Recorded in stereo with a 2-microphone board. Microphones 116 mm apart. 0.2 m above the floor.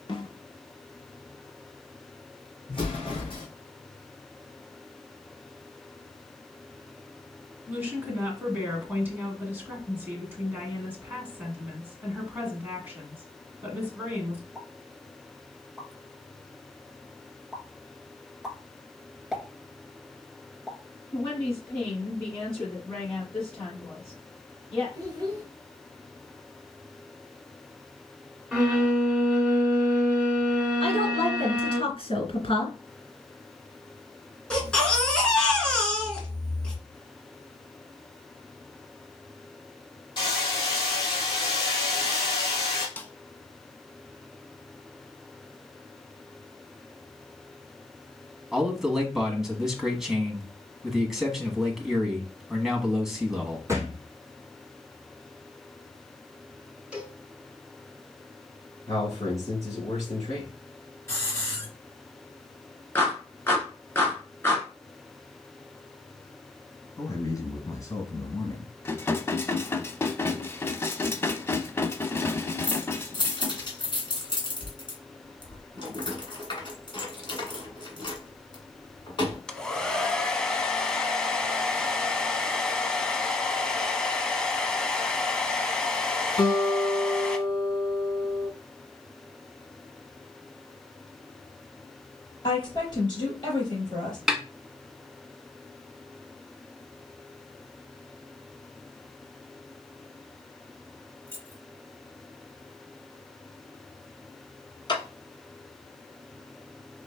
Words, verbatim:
Lucian could not forbear pointing out the discrepancy between Diana's past sentiments and her present actions, but Miss Vrain was To Wendy's pain, the answer that rang out this time was, yes. I don't like them to talk so, Papa. All of the lake bottoms of this great chain, with the exception of Lake Erie, are now below sea level. How, for instance, is it worse than trade? Oh, I reasoned with myself in the morning. I expect him to do everything for us.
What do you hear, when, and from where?
0.1 s a snare drum: 50° left (ahead or behind), 1.0 m
2.7 s an explosion: 45° left (ahead or behind), 2.5 m
7.7 s a woman speaking: 15° right (ahead or behind), 1.9 m
14.6 s a pop: 5° right (ahead or behind), 1.1 m
21.1 s a woman speaking: 30° left (ahead or behind), 3 m
24.9 s a child speaking: 35° right (ahead or behind), 2 m
28.5 s a violin: 10° right (ahead or behind), 1.1 m
30.8 s a woman speaking: 55° left (ahead or behind), 2 m
34.5 s a baby crying: 10° left (ahead or behind), 1.9 m
40.2 s hammering: 40° left (ahead or behind), 2.5 m
43.0 s a snare drum: 15° left (ahead or behind), 0.6 m
48.5 s a man speaking: 5° right (ahead or behind), 1.2 m
53.7 s a thud: 25° right (ahead or behind), 1.9 m
56.9 s a cowbell: 10° right (ahead or behind), 1.3 m
58.9 s a man speaking: 25° left (ahead or behind), 2.5 m
61.1 s a hiss: 25° left (ahead or behind), 3 m
63.0 s a clap: 20° left (ahead or behind), 1.9 m
67.0 s a man speaking: 30° left (ahead or behind), 1.4 m
68.8 s dishes clattering: 20° left (ahead or behind), 0.7 m
72.6 s keys jangling: 45° left (ahead or behind), 1.7 m
79.5 s a hair dryer: 5° left (ahead or behind), 0.7 m
86.4 s a guitar: 35° left (ahead or behind), 2.0 m
92.4 s a woman speaking: 35° left (ahead or behind), 3.5 m
94.3 s a snare drum: centre (ahead or behind), 1.6 m
101.3 s keys jangling: 15° left (ahead or behind), 1.2 m
104.9 s a clap: 45° left (ahead or behind), 1.9 m